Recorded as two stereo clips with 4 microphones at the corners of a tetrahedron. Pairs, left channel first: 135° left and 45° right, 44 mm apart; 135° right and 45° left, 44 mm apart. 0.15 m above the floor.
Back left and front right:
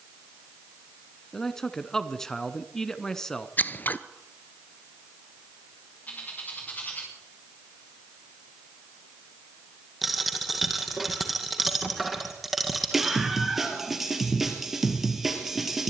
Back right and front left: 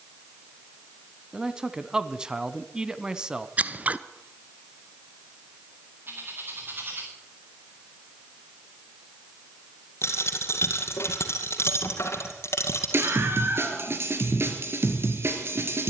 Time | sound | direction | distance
1.3 | a man speaking | 80° left | 1.0 m
3.6 | scissors | 100° left | 0.7 m
6.1 | a bird | 85° left | 5.5 m
10.0 | a dropped coin | 130° right | 2.5 m
12.9 | a scream | 40° left | 3.5 m